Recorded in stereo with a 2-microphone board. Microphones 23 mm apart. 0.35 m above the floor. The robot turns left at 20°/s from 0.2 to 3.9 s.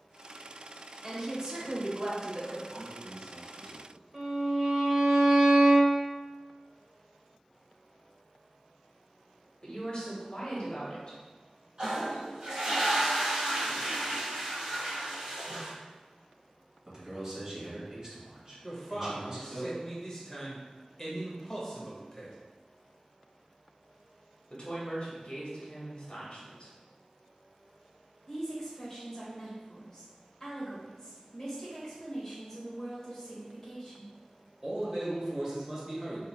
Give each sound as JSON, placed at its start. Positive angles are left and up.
{"t": 1.0, "sound": "a woman speaking", "azimuth_deg": -50, "distance_m": 0.9}
{"t": 2.7, "sound": "a man speaking", "side_deg": -40, "distance_m": 1.8}
{"t": 4.1, "sound": "a violin", "side_deg": -15, "distance_m": 0.8}
{"t": 9.6, "sound": "a woman speaking", "side_deg": 45, "distance_m": 1.2}
{"t": 11.8, "sound": "a toilet flushing", "side_deg": -35, "distance_m": 1.8}
{"t": 16.9, "sound": "a man speaking", "side_deg": -30, "distance_m": 1.2}
{"t": 18.6, "sound": "a man speaking", "side_deg": 20, "distance_m": 0.9}
{"t": 24.5, "sound": "a woman speaking", "side_deg": 50, "distance_m": 1.2}
{"t": 28.3, "sound": "a woman speaking", "side_deg": 20, "distance_m": 1.6}
{"t": 34.6, "sound": "a man speaking", "side_deg": -30, "distance_m": 1.3}